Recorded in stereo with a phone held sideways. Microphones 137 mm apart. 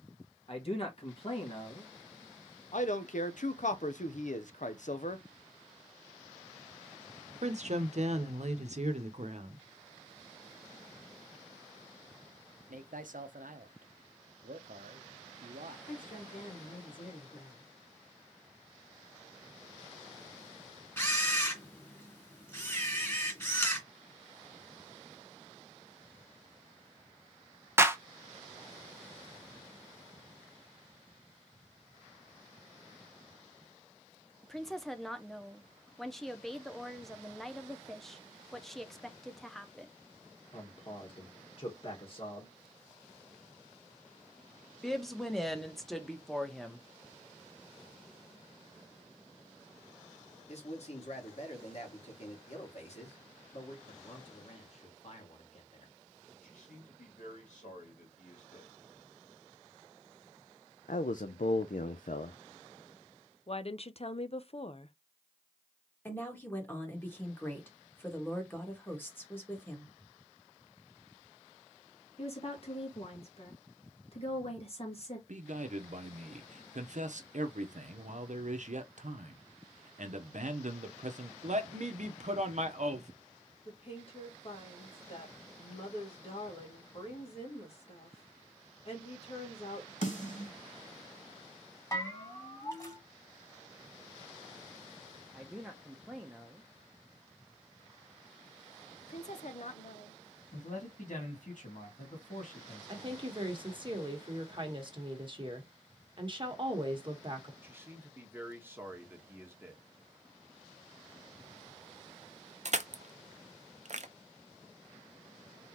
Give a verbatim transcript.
I do not complain of. I don't care two coppers who he is, cried Silver. Prince jumped down and laid his ear to the ground. Make thyself an island. Work hard, you lie. Prince jumped down and laid his ear to the ground. The princess had not known, when she obeyed the orders of the Knight of the Fish, what she expected to happen. Anne paused and choked back a sob. Bibbs went in and stood before him. This wood seems rather better than that we took in at Yellow Faces. But we can run to the ranch should Firewater get there. She seemed to be very sorry that he is dead. I was a bold young fellow. Why didn't you tell me before? And now he went on and became great, for the Lord God of hosts was with him. He was about to leave Winesburg, to go away to some city. Be guided by me, confess everything while there is yet time, and abandon the present. Let me be put on my oath. The painter finds that mother's darling brings in the stuff, and he turns out... I do not complain of. Princess had not known. And let it be done in the future, Martha, before she comes. I thank you very sincerely for your kindness to me this year, and shall always look back. She seemed to be very sorry that he is dead.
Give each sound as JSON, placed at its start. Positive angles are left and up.
{"t": 0.5, "sound": "a man speaking", "side_deg": 45, "distance_m": 2.0}
{"t": 2.7, "sound": "a man speaking", "side_deg": 65, "distance_m": 0.7}
{"t": 7.4, "sound": "a woman speaking", "side_deg": -55, "distance_m": 0.8}
{"t": 12.7, "sound": "a man speaking", "side_deg": -80, "distance_m": 0.7}
{"t": 15.9, "sound": "a woman speaking", "side_deg": 75, "distance_m": 2.0}
{"t": 21.0, "sound": "a camera shutter", "side_deg": 15, "distance_m": 3.0}
{"t": 27.8, "sound": "a clap", "side_deg": -20, "distance_m": 0.6}
{"t": 34.4, "sound": "a woman speaking", "side_deg": 0, "distance_m": 0.6}
{"t": 40.5, "sound": "a man speaking", "side_deg": 45, "distance_m": 1.5}
{"t": 44.8, "sound": "a woman speaking", "side_deg": 0, "distance_m": 1.0}
{"t": 50.5, "sound": "a man speaking", "side_deg": 50, "distance_m": 2.0}
{"t": 53.9, "sound": "a man speaking", "side_deg": 55, "distance_m": 2.0}
{"t": 56.4, "sound": "a man speaking", "side_deg": 80, "distance_m": 2.5}
{"t": 60.9, "sound": "a man speaking", "side_deg": 75, "distance_m": 0.5}
{"t": 63.5, "sound": "a woman speaking", "side_deg": 45, "distance_m": 0.6}
{"t": 66.0, "sound": "a woman speaking", "side_deg": 15, "distance_m": 1.9}
{"t": 72.2, "sound": "a woman speaking", "side_deg": 45, "distance_m": 2.0}
{"t": 75.3, "sound": "a man speaking", "side_deg": -65, "distance_m": 0.9}
{"t": 81.4, "sound": "a man speaking", "side_deg": -60, "distance_m": 0.9}
{"t": 83.7, "sound": "a woman speaking", "side_deg": 45, "distance_m": 2.5}
{"t": 90.0, "sound": "a snare drum", "side_deg": 70, "distance_m": 2.5}
{"t": 91.9, "sound": "a bell", "side_deg": 25, "distance_m": 3.0}
{"t": 95.3, "sound": "a man speaking", "side_deg": -5, "distance_m": 0.7}
{"t": 99.0, "sound": "a woman speaking", "side_deg": 60, "distance_m": 0.7}
{"t": 100.5, "sound": "a man speaking", "side_deg": 70, "distance_m": 2.0}
{"t": 102.9, "sound": "a woman speaking", "side_deg": -40, "distance_m": 1.5}
{"t": 107.6, "sound": "a man speaking", "side_deg": -15, "distance_m": 1.4}
{"t": 112.7, "sound": "crushing", "side_deg": -60, "distance_m": 0.6}